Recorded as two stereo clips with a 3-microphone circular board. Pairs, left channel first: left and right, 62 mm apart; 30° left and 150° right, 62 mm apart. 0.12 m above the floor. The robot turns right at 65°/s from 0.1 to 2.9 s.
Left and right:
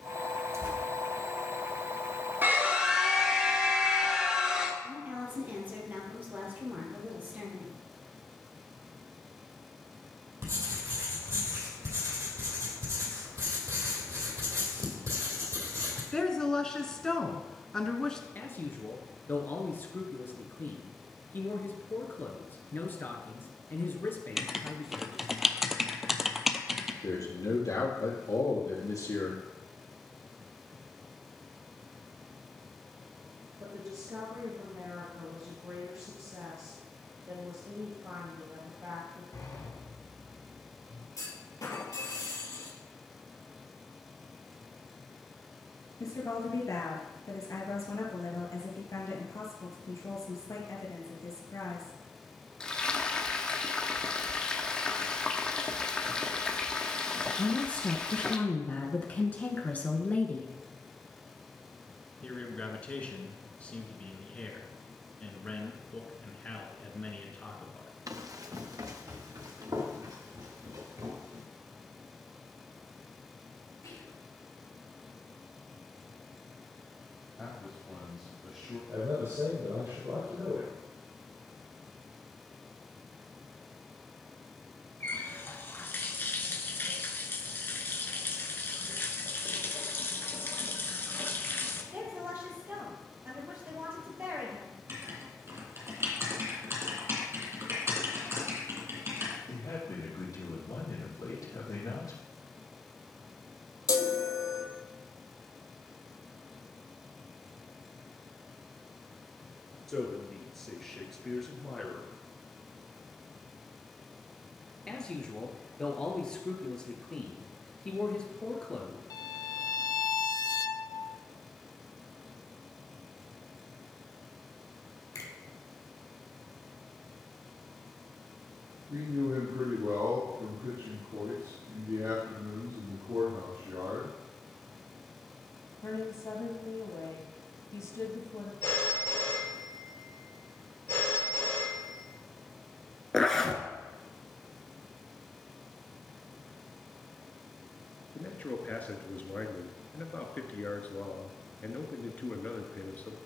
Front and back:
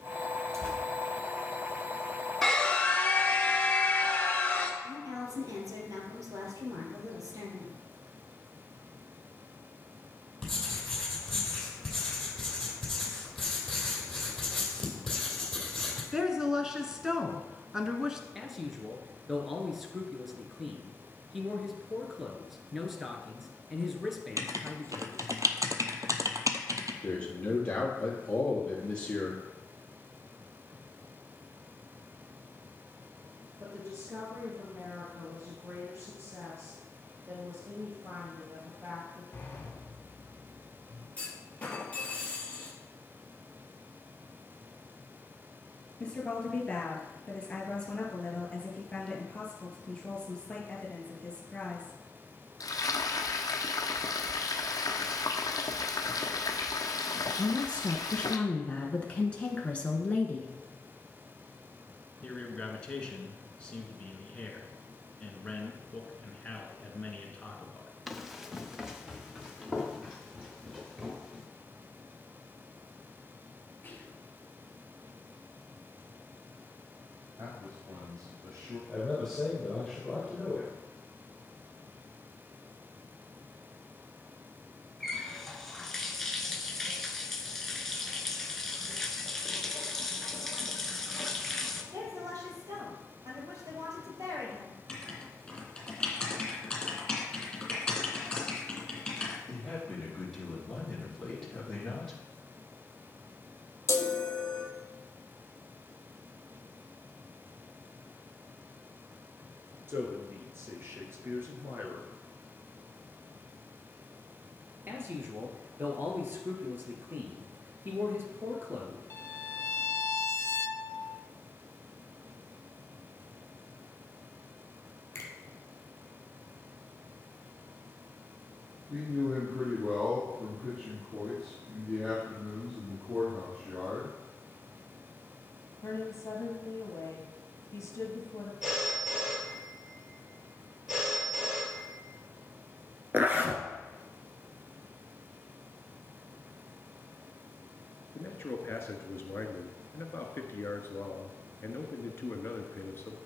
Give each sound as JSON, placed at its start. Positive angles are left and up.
{"t": 0.5, "sound": "tearing paper", "azimuth_deg": -50, "distance_m": 2.5}
{"t": 2.4, "sound": "a scream", "azimuth_deg": -55, "distance_m": 1.6}
{"t": 4.8, "sound": "a woman speaking", "azimuth_deg": -150, "distance_m": 3.0}
{"t": 10.4, "sound": "writing", "azimuth_deg": -60, "distance_m": 2.5}
{"t": 16.1, "sound": "a woman speaking", "azimuth_deg": 155, "distance_m": 1.1}
{"t": 18.4, "sound": "a man speaking", "azimuth_deg": 125, "distance_m": 1.6}
{"t": 24.4, "sound": "writing", "azimuth_deg": -175, "distance_m": 0.8}
{"t": 27.0, "sound": "a man speaking", "azimuth_deg": 100, "distance_m": 3.5}
{"t": 33.6, "sound": "a woman speaking", "azimuth_deg": -110, "distance_m": 2.0}
{"t": 39.3, "sound": "a sliding door", "azimuth_deg": 80, "distance_m": 2.5}
{"t": 41.2, "sound": "a clunk", "azimuth_deg": 95, "distance_m": 3.0}
{"t": 46.0, "sound": "a woman speaking", "azimuth_deg": 100, "distance_m": 2.5}
{"t": 52.6, "sound": "frying", "azimuth_deg": 10, "distance_m": 1.0}
{"t": 57.4, "sound": "a woman speaking", "azimuth_deg": 75, "distance_m": 1.2}
{"t": 62.2, "sound": "a man speaking", "azimuth_deg": 70, "distance_m": 1.6}
{"t": 68.1, "sound": "running footsteps", "azimuth_deg": -60, "distance_m": 1.0}
{"t": 73.8, "sound": "whispering", "azimuth_deg": 80, "distance_m": 2.5}
{"t": 77.4, "sound": "a man speaking", "azimuth_deg": -175, "distance_m": 3.5}
{"t": 78.9, "sound": "a man speaking", "azimuth_deg": -65, "distance_m": 3.5}
{"t": 85.0, "sound": "a running tap", "azimuth_deg": 110, "distance_m": 1.2}
{"t": 91.9, "sound": "a woman speaking", "azimuth_deg": -145, "distance_m": 3.5}
{"t": 94.9, "sound": "writing", "azimuth_deg": -50, "distance_m": 2.5}
{"t": 99.5, "sound": "a man speaking", "azimuth_deg": 115, "distance_m": 4.5}
{"t": 103.9, "sound": "a chime", "azimuth_deg": 70, "distance_m": 1.7}
{"t": 109.9, "sound": "a man speaking", "azimuth_deg": 175, "distance_m": 2.0}
{"t": 114.9, "sound": "a man speaking", "azimuth_deg": 165, "distance_m": 2.0}
{"t": 119.1, "sound": "a violin", "azimuth_deg": 75, "distance_m": 0.7}
{"t": 125.2, "sound": "a finger snap", "azimuth_deg": 75, "distance_m": 2.0}
{"t": 128.9, "sound": "a man speaking", "azimuth_deg": -80, "distance_m": 4.0}
{"t": 135.8, "sound": "a woman speaking", "azimuth_deg": 60, "distance_m": 2.5}
{"t": 138.6, "sound": "a phone ringing", "azimuth_deg": 130, "distance_m": 1.9}
{"t": 143.1, "sound": "a zipper", "azimuth_deg": 170, "distance_m": 1.1}
{"t": 148.2, "sound": "a man speaking", "azimuth_deg": 40, "distance_m": 1.3}